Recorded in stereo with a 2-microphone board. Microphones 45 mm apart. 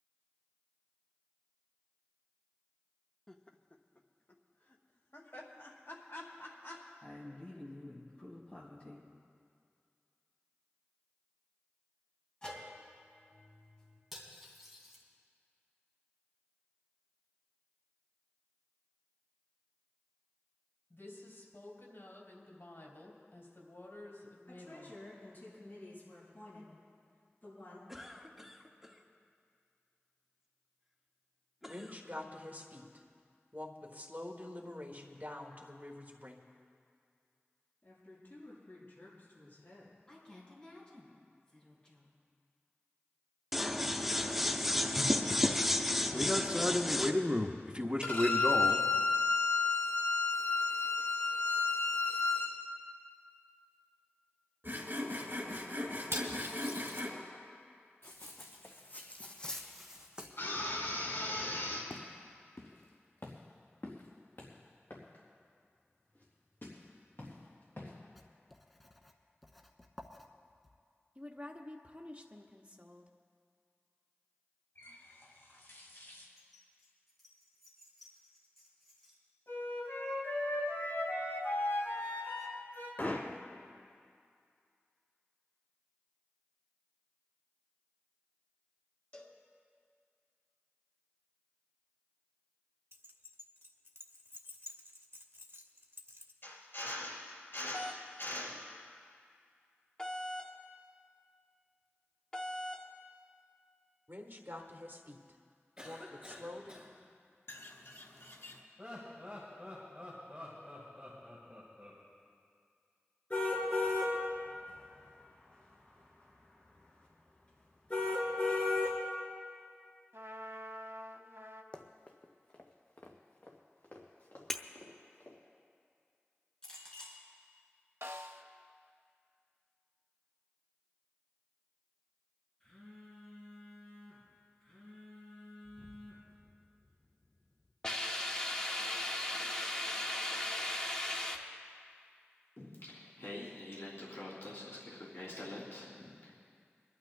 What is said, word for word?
I am leaving you in cruel poverty. This is spoken of in the Bible as the waters of Merom. A treasurer and two committees were appointed. The one... Lynch got to his feet, walked with slow deliberation down to the river's brink. After two or three jerks to his head... I can't imagine, said Ocho. Wait outside in the waiting room, if you wish to wait at all. He would rather be punished than consoled. Wrench got to his feet, walked with slow Hej, är ni lätt att prata så jag ska sjunga istället?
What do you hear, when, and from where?
3.3 s laughter: 10° left (ahead or behind), 0.7 m; by 6.8 s 70° left (ahead or behind), 3.5 m
7.0 s a man speaking: 35° left (ahead or behind), 3 m
12.4 s a bell: 20° left (ahead or behind), 2.5 m
14.1 s cutlery clinking: 5° right (ahead or behind), 3 m
20.9 s a woman speaking: 70° left (ahead or behind), 3 m
24.5 s a woman speaking: 55° left (ahead or behind), 6 m
27.9 s a cough: 5° right (ahead or behind), 1.3 m
31.7 s a woman speaking: 40° right (ahead or behind), 1.5 m
37.8 s a woman speaking: 60° left (ahead or behind), 5.5 m
40.1 s a woman speaking: 20° left (ahead or behind), 4.5 m
43.5 s scissors: 5° right (ahead or behind), 0.6 m
46.1 s a man speaking: 25° right (ahead or behind), 0.8 m
48.0 s a violin: 55° left (ahead or behind), 1.9 m
54.6 s sawing: 55° right (ahead or behind), 3 m
56.1 s cutlery clinking: 80° right, 2 m
58.0 s running footsteps: 75° left (ahead or behind), 2.5 m; by 60.3 s 25° right (ahead or behind), 1.9 m
60.4 s a scream: 80° left, 4.5 m
61.9 s footsteps: 75° left (ahead or behind), 1.6 m; by 67.9 s 50° left (ahead or behind), 6.5 m
68.2 s writing: centre (ahead or behind), 1.0 m
71.2 s a woman speaking: 35° right (ahead or behind), 0.8 m
74.8 s a running tap: 75° left (ahead or behind), 2.5 m
76.4 s keys jangling: 5° left (ahead or behind), 4 m
79.5 s a flute: 75° left (ahead or behind), 4 m
83.0 s hammering: 50° left (ahead or behind), 1.6 m
89.1 s a cowbell: 30° left (ahead or behind), 1.5 m
92.9 s keys jangling: 70° right (ahead or behind), 0.9 m
96.4 s a drill: 60° left (ahead or behind), 3 m
97.7 s a doorbell: 20° left (ahead or behind), 1.1 m
104.1 s a woman speaking: 55° right (ahead or behind), 1.3 m
105.8 s a cough: 15° right (ahead or behind), 6 m
107.5 s a bird: 85° left, 1.3 m
108.8 s laughter: 15° right (ahead or behind), 3 m
113.3 s a car horn: 35° left (ahead or behind), 3.5 m
120.1 s a trumpet: 80° right, 0.9 m
121.7 s running footsteps: 25° left (ahead or behind), 1.2 m; by 125.3 s 65° left (ahead or behind), 4 m
124.5 s breaking glass: 10° left (ahead or behind), 0.6 m
126.6 s a clink: 20° left (ahead or behind), 3.5 m
128.0 s a snare drum: 85° right, 0.8 m
132.6 s a phone buzzing: 25° left (ahead or behind), 4 m
135.6 s an explosion: 20° left (ahead or behind), 1.1 m
137.8 s a hiss: 20° left (ahead or behind), 1.0 m
142.6 s singing: 75° left (ahead or behind), 3 m